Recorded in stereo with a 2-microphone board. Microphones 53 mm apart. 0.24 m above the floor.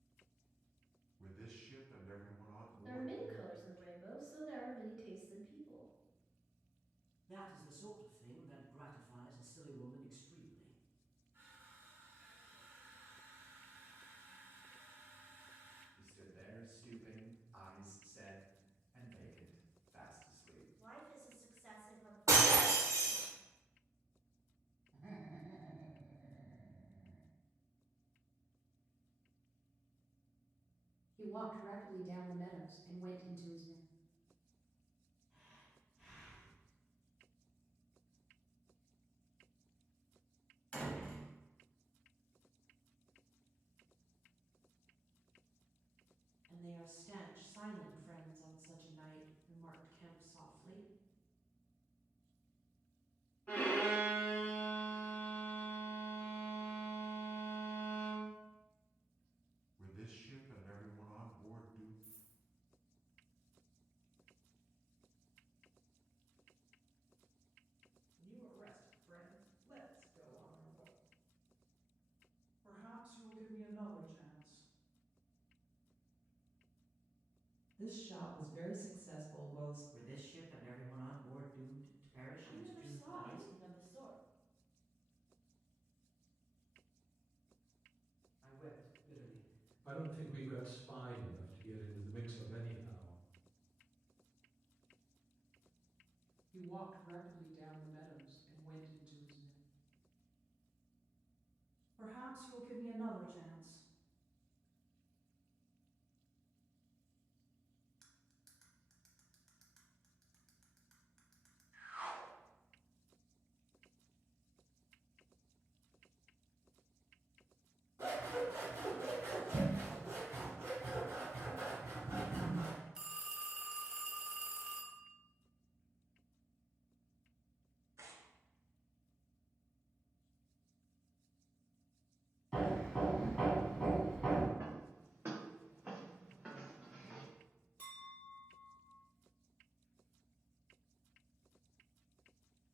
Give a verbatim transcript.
with this ship and everyone on board? There are many colors in the rainbow, so there are many tastes in people. That is the sort of thing that gratifies a silly woman extremely. He stood there, stooping, eyes set, and vacant, fast asleep. Life is a successive of... He walked rapidly down the meadows and went into his room. And they are stanch, silent friends on such a night, remarked Kemp softly. With this ship and everyone on board do... You arrested, friend. Let's go on our way. Perhaps you'll give me another chance. This shot was very successful, both with this ship and everyone on board doomed to perish. I never saw anything of the sort. I wept bitterly. I don't think we got spied enough to get into the mix of anyhow. He walked rapidly down the meadows and went into his room. Perhaps you'll give me another chance.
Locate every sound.
1.2 s a man speaking: centre (ahead or behind), 1.5 m; by 3.8 s 40° left (ahead or behind), 2 m
2.8 s a woman speaking: 10° right (ahead or behind), 1.2 m
7.3 s a man speaking: 5° left (ahead or behind), 1.8 m
11.3 s crushing: 45° right (ahead or behind), 1.4 m
15.9 s a man speaking: 25° right (ahead or behind), 1.3 m
20.8 s a woman speaking: centre (ahead or behind), 1.9 m
22.3 s breaking glass: 85° right, 0.9 m
24.9 s laughter: 25° right (ahead or behind), 1.7 m
31.2 s a woman speaking: 50° left (ahead or behind), 1.9 m
35.3 s breathing: 10° right (ahead or behind), 1.7 m
40.7 s a door slam: 25° left (ahead or behind), 0.8 m
46.5 s a woman speaking: 40° right (ahead or behind), 1.8 m
53.5 s a violin: 30° left (ahead or behind), 0.9 m
59.8 s a man speaking: 10° right (ahead or behind), 1.1 m
62.0 s a dropped coin: 10° left (ahead or behind), 1.8 m
68.2 s a woman speaking: 50° right (ahead or behind), 1.9 m
72.6 s a woman speaking: 20° right (ahead or behind), 1.1 m
77.8 s a woman speaking: 40° left (ahead or behind), 1.7 m
79.9 s a man speaking: 35° right (ahead or behind), 1.8 m
82.4 s a woman speaking: 35° right (ahead or behind), 1.5 m
88.4 s a man speaking: 20° left (ahead or behind), 1.3 m
89.8 s a man speaking: 25° left (ahead or behind), 1.6 m
96.5 s a woman speaking: 20° right (ahead or behind), 1.1 m
102.0 s a woman speaking: 35° right (ahead or behind), 1.3 m
108.0 s cutlery clinking: 10° left (ahead or behind), 0.6 m
111.7 s a whoosh: 30° right (ahead or behind), 0.5 m
118.0 s scissors: 55° right (ahead or behind), 1.6 m
123.0 s a phone ringing: 15° right (ahead or behind), 0.5 m
128.0 s tearing paper: 80° right, 0.5 m
132.5 s hammering: 10° left (ahead or behind), 0.8 m
134.6 s footsteps: 55° right (ahead or behind), 1.4 m; by 137.3 s 5° left (ahead or behind), 1.3 m
137.8 s a clink: 35° left (ahead or behind), 1.6 m